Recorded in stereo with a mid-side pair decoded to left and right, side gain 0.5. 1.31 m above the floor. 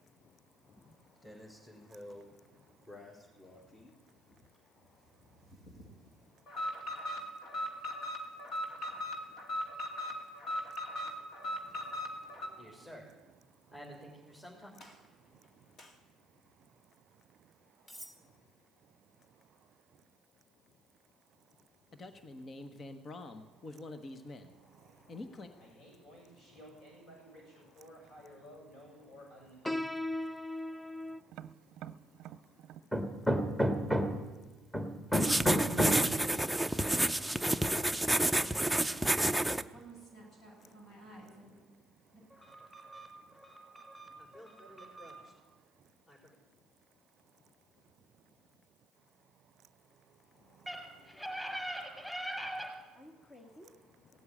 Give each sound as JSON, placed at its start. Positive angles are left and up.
{"t": 0.8, "sound": "footsteps", "azimuth_deg": 20, "distance_m": 5.0}
{"t": 6.5, "sound": "an alarm", "azimuth_deg": 60, "distance_m": 3.0}
{"t": 12.6, "sound": "a man speaking", "azimuth_deg": 25, "distance_m": 3.5}
{"t": 14.8, "sound": "a gunshot", "azimuth_deg": 60, "distance_m": 2.5}
{"t": 17.9, "sound": "cutlery clinking", "azimuth_deg": 25, "distance_m": 2.5}
{"t": 21.9, "sound": "a man speaking", "azimuth_deg": 45, "distance_m": 1.1}
{"t": 25.6, "sound": "a man speaking", "azimuth_deg": 65, "distance_m": 8.0}
{"t": 29.6, "sound": "a piano", "azimuth_deg": 15, "distance_m": 0.5}
{"t": 31.3, "sound": "tapping", "azimuth_deg": -65, "distance_m": 0.7}
{"t": 32.9, "sound": "hammering", "azimuth_deg": 15, "distance_m": 1.8}
{"t": 35.1, "sound": "writing", "azimuth_deg": 5, "distance_m": 0.6}
{"t": 39.7, "sound": "a woman speaking", "azimuth_deg": 70, "distance_m": 8.5}
{"t": 42.3, "sound": "an alarm", "azimuth_deg": 30, "distance_m": 5.0}
{"t": 44.2, "sound": "a man speaking", "azimuth_deg": 40, "distance_m": 5.5}
{"t": 50.7, "sound": "a scream", "azimuth_deg": 10, "distance_m": 4.5}
{"t": 53.0, "sound": "a woman speaking", "azimuth_deg": 35, "distance_m": 1.9}